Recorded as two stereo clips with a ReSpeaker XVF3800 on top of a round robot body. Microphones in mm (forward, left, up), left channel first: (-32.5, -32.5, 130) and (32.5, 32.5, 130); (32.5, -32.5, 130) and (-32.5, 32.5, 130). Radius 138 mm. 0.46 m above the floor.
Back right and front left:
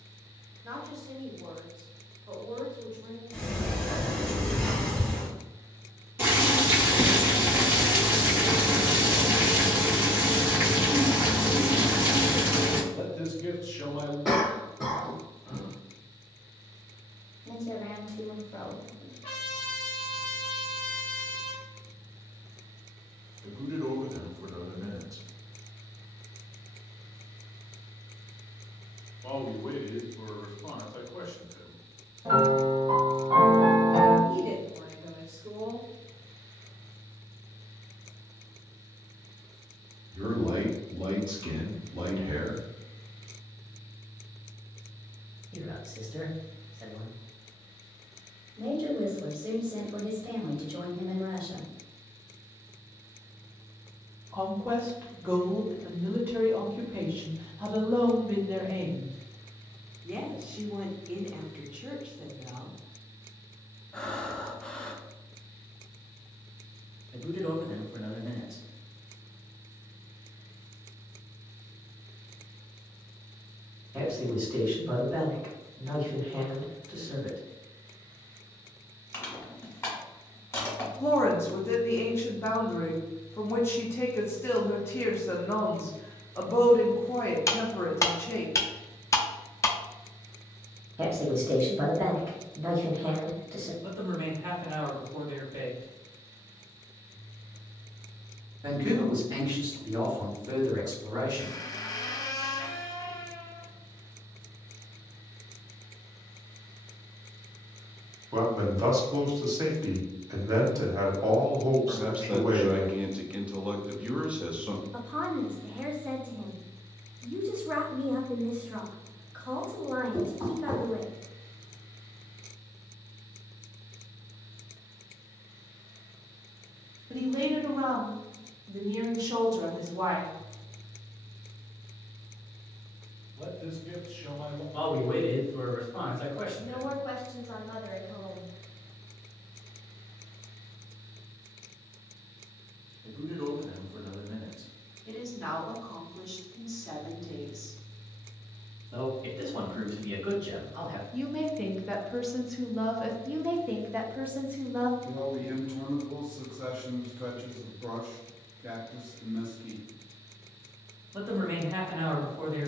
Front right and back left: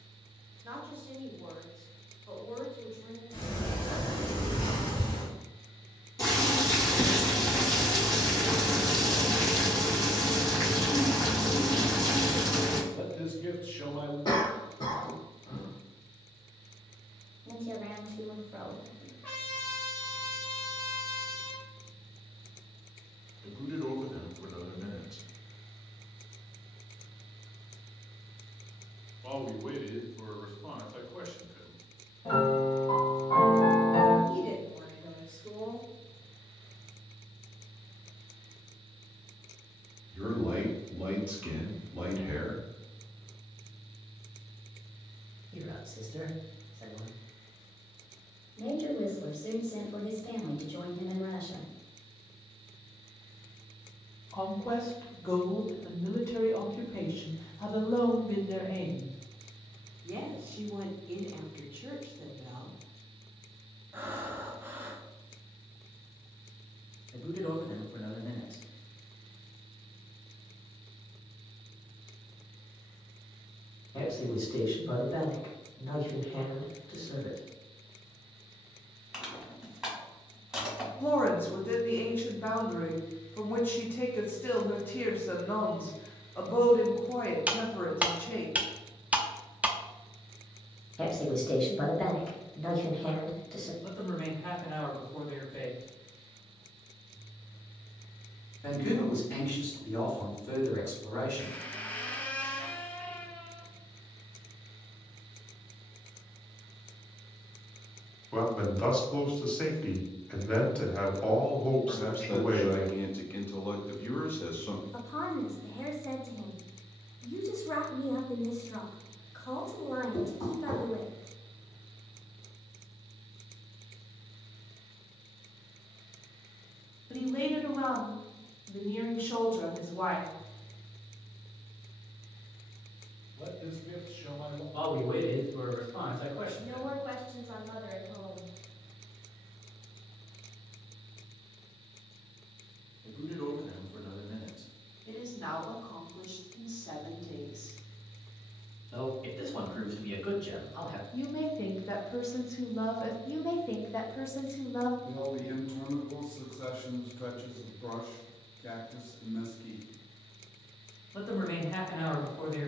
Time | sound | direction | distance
0.6 | a woman speaking | 90° left | 1.0 m
3.3 | a sliding door | 55° right | 1.2 m
6.2 | boiling | 10° right | 1.5 m
12.9 | a man speaking | 100° right | 1.2 m
14.2 | a cough | 40° right | 1.2 m
17.4 | a woman speaking | 165° right | 1.0 m
19.2 | a trumpet | 115° right | 0.6 m
23.4 | a man speaking | 55° left | 1.0 m
29.2 | a man speaking | 130° right | 0.9 m
32.2 | a piano | 5° right | 1.0 m
34.3 | a woman speaking | 20° left | 1.6 m
40.1 | a man speaking | 65° left | 1.8 m
45.5 | a man speaking | 115° left | 0.9 m
48.6 | a woman speaking | 5° right | 1.8 m
54.3 | a woman speaking | 5° right | 1.0 m
60.0 | a woman speaking | 110° left | 0.7 m
63.9 | breathing | 155° left | 0.6 m
67.1 | a man speaking | 30° right | 1.2 m
73.9 | a woman speaking | 20° right | 1.8 m
79.1 | crushing | 150° right | 1.4 m
81.0 | a woman speaking | 95° right | 0.8 m
87.5 | cutlery clinking | 160° right | 0.5 m
91.0 | a woman speaking | 35° left | 0.9 m
93.8 | a man speaking | straight ahead | 1.9 m
98.6 | a man speaking | 15° left | 1.9 m
101.4 | a squeak | 110° right | 0.5 m
108.3 | a man speaking | 30° left | 1.0 m
111.9 | a man speaking | 10° right | 0.7 m
114.9 | a woman speaking | 20° right | 0.9 m
120.1 | knocking | 20° right | 1.9 m
127.1 | a woman speaking | 15° left | 0.9 m
133.3 | a man speaking | 50° right | 1.8 m
134.7 | a man speaking | 65° right | 1.8 m
136.6 | a woman speaking | 170° right | 1.2 m
143.0 | a man speaking | 60° left | 0.9 m
145.1 | a woman speaking | 45° right | 1.7 m
148.9 | a man speaking | 40° left | 1.9 m
151.1 | a woman speaking | 40° right | 0.8 m
153.2 | a woman speaking | 10° right | 0.8 m
155.1 | a man speaking | 10° right | 0.9 m
161.1 | a man speaking | straight ahead | 1.2 m